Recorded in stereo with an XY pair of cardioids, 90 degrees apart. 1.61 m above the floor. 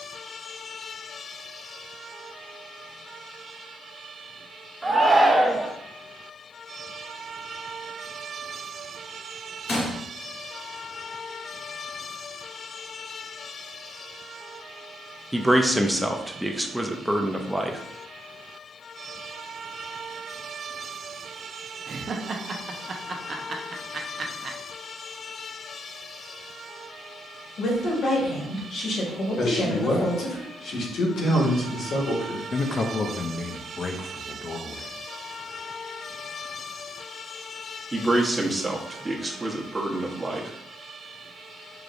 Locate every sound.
4.8 s a shout: 15° right, 0.9 m
9.7 s a gunshot: 35° left, 0.7 m
15.3 s a man speaking: 5° right, 0.6 m
21.9 s laughter: 45° right, 0.8 m
27.6 s a woman speaking: 65° left, 1.5 m
29.4 s a man speaking: 65° left, 1.3 m
32.5 s a man speaking: 50° left, 0.7 m
37.9 s a man speaking: 25° right, 1.0 m